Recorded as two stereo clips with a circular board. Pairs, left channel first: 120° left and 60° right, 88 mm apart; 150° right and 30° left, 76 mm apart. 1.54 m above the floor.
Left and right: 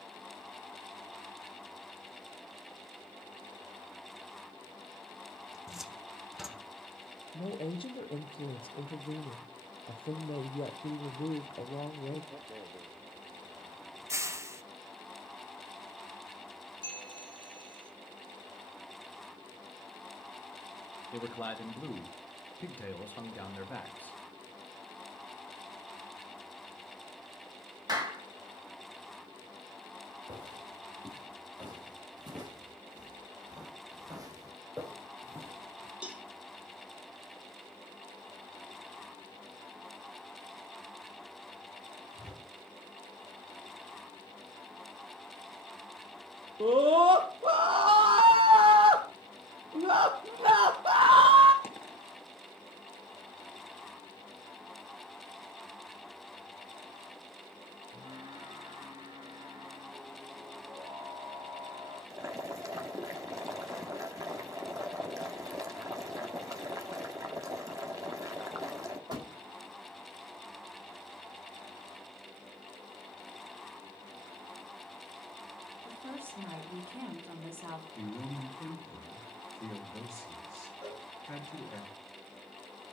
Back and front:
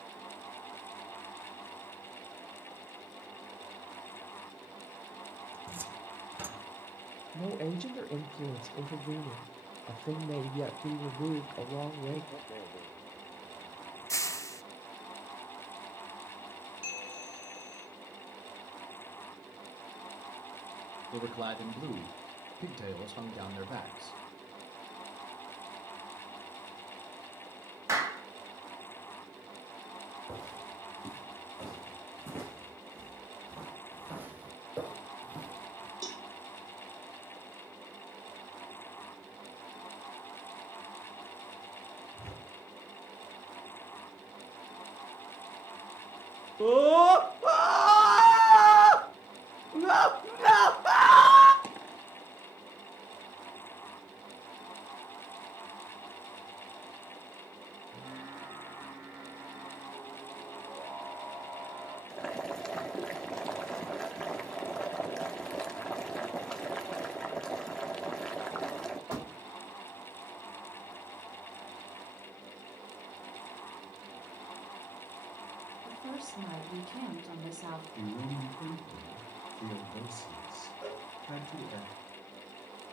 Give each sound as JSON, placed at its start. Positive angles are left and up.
{"t": 5.5, "sound": "a cupboard door", "azimuth_deg": 25, "distance_m": 0.7}
{"t": 7.3, "sound": "a woman speaking", "azimuth_deg": 130, "distance_m": 0.9}
{"t": 12.3, "sound": "a rattle", "azimuth_deg": -110, "distance_m": 0.5}
{"t": 16.8, "sound": "a bell", "azimuth_deg": -30, "distance_m": 3.0}
{"t": 21.1, "sound": "a man speaking", "azimuth_deg": 50, "distance_m": 1.4}
{"t": 27.9, "sound": "a clap", "azimuth_deg": -20, "distance_m": 2.5}
{"t": 30.3, "sound": "footsteps", "azimuth_deg": -25, "distance_m": 5.0}
{"t": 36.0, "sound": "a cowbell", "azimuth_deg": 15, "distance_m": 1.6}
{"t": 42.1, "sound": "a whoosh", "azimuth_deg": -25, "distance_m": 5.0}
{"t": 46.6, "sound": "a scream", "azimuth_deg": -60, "distance_m": 1.1}
{"t": 51.6, "sound": "a dropped coin", "azimuth_deg": 80, "distance_m": 1.7}
{"t": 57.9, "sound": "singing", "azimuth_deg": -30, "distance_m": 5.5}
{"t": 62.1, "sound": "boiling", "azimuth_deg": -75, "distance_m": 1.2}
{"t": 69.1, "sound": "a door slam", "azimuth_deg": -25, "distance_m": 4.0}
{"t": 75.8, "sound": "a woman speaking", "azimuth_deg": 5, "distance_m": 2.0}
{"t": 78.0, "sound": "a man speaking", "azimuth_deg": -165, "distance_m": 2.0}
{"t": 80.8, "sound": "a cowbell", "azimuth_deg": -40, "distance_m": 6.5}